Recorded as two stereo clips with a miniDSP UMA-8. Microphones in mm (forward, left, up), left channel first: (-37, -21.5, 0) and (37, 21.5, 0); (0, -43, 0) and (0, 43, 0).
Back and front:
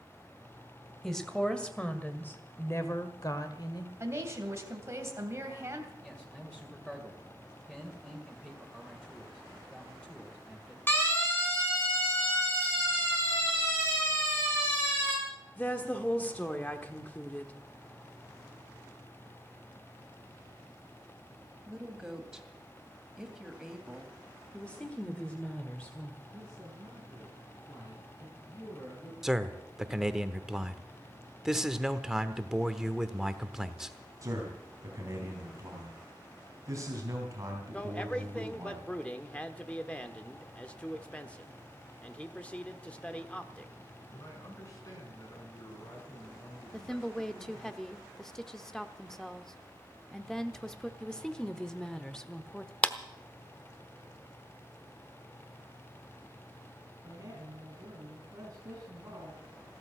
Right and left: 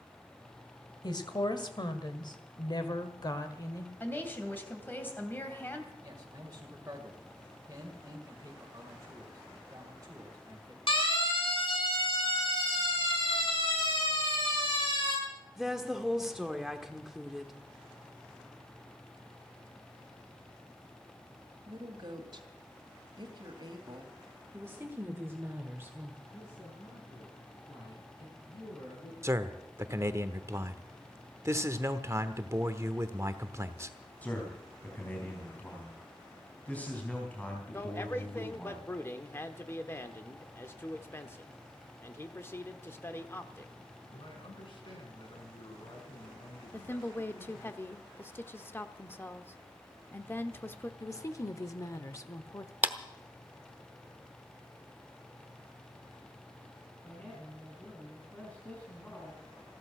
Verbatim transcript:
His correspondence never got in it. A nation which can place a mere hand. Yes, I will supercard that. Pen, ink, and paper are my tools. Without my tools, I'm fit. There's the whole story, I concluded. Little goat, if you're able. He was thinking of these matters when Sir, the Canadian replied, this is no time to bore you with my complaints. Sir, the Canadian replied, this is no time to bore you with my... So everything but brooding had to be abandoned as too expensive, and he proceeded to study optics. The thimble weighed too heavy, the stitches stopped themselves, and then 'twas put... He was thinking of these matters when forth...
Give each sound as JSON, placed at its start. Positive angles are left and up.
{"t": 1.0, "sound": "a woman speaking", "azimuth_deg": -65, "distance_m": 2.0}
{"t": 4.0, "sound": "a woman speaking", "azimuth_deg": -25, "distance_m": 3.0}
{"t": 6.0, "sound": "a man speaking", "azimuth_deg": 135, "distance_m": 2.5}
{"t": 10.9, "sound": "a siren", "azimuth_deg": -85, "distance_m": 6.5}
{"t": 15.6, "sound": "a woman speaking", "azimuth_deg": 170, "distance_m": 1.4}
{"t": 21.7, "sound": "a woman speaking", "azimuth_deg": 110, "distance_m": 2.0}
{"t": 24.5, "sound": "a woman speaking", "azimuth_deg": 140, "distance_m": 1.6}
{"t": 26.3, "sound": "a man speaking", "azimuth_deg": -45, "distance_m": 5.5}
{"t": 27.7, "sound": "a man speaking", "azimuth_deg": -115, "distance_m": 10.0}
{"t": 29.2, "sound": "a man speaking", "azimuth_deg": 110, "distance_m": 1.1}
{"t": 34.2, "sound": "a man speaking", "azimuth_deg": -20, "distance_m": 3.5}
{"t": 37.7, "sound": "a man speaking", "azimuth_deg": -90, "distance_m": 1.2}
{"t": 44.1, "sound": "a man speaking", "azimuth_deg": -105, "distance_m": 5.0}
{"t": 46.7, "sound": "a woman speaking", "azimuth_deg": -70, "distance_m": 0.8}
{"t": 51.0, "sound": "a woman speaking", "azimuth_deg": -70, "distance_m": 0.9}
{"t": 52.8, "sound": "a clap", "azimuth_deg": 145, "distance_m": 0.9}
{"t": 57.0, "sound": "a man speaking", "azimuth_deg": -20, "distance_m": 4.0}